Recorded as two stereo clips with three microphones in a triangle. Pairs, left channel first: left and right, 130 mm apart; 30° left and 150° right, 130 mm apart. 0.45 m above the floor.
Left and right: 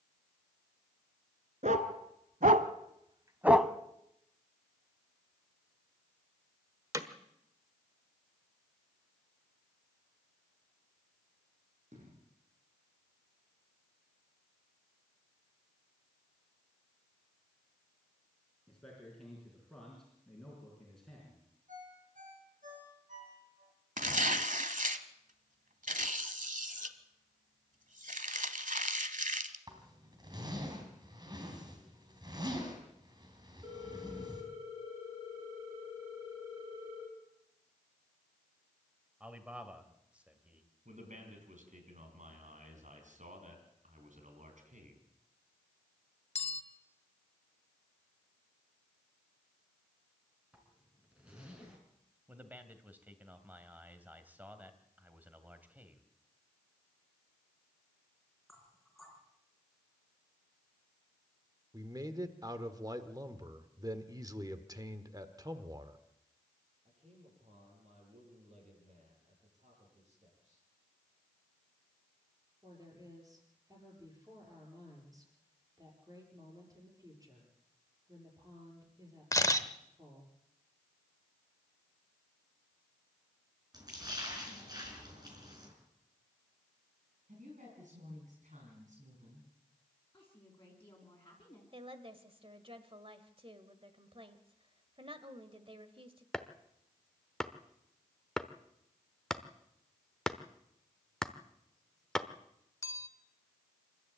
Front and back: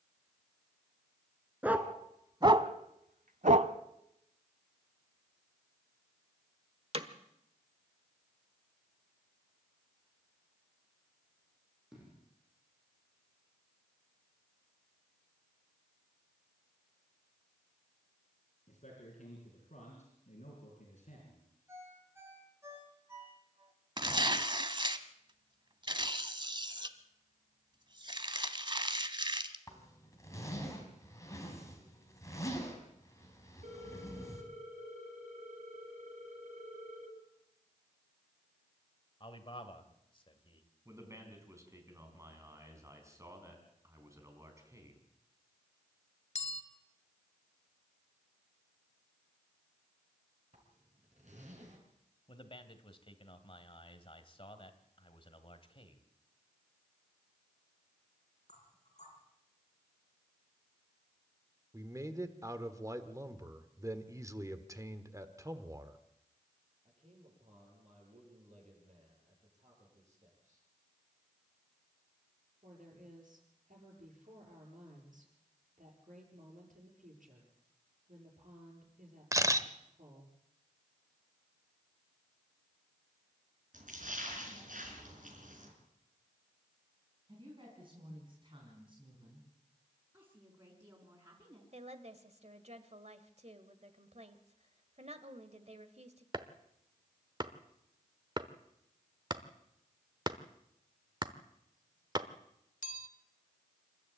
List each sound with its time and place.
1.6 s a dog barking: 70° right, 1.6 m; by 3.7 s straight behind, 1.0 m
6.9 s hammering: 150° right, 1.2 m
11.9 s an explosion: 65° right, 8.5 m
18.7 s a man speaking: 5° left, 4.5 m
21.7 s a ringtone: 80° right, 8.5 m
24.0 s tearing paper: 95° right, 1.2 m
29.7 s a zipper: 35° right, 4 m
33.6 s a ringtone: 150° right, 6 m
39.2 s a man speaking: 10° right, 2.5 m
40.9 s a man speaking: 85° right, 5 m
46.4 s a bell: 55° left, 1.5 m
50.5 s a zipper: 170° right, 5 m
52.3 s a man speaking: 15° right, 2.0 m
58.5 s knocking: straight ahead, 4.5 m
61.7 s a man speaking: 115° right, 1.4 m
66.8 s a man speaking: 120° right, 9.5 m
72.6 s a woman speaking: 150° right, 7.5 m
79.3 s a camera shutter: 150° left, 1.0 m
83.7 s a splash: 150° right, 5.5 m
87.3 s a woman speaking: 100° right, 5 m
90.1 s a woman speaking: 160° left, 4.5 m
91.7 s a woman speaking: 130° right, 1.6 m
96.3 s chopping: 175° left, 1.0 m
102.8 s a bell: 20° left, 1.3 m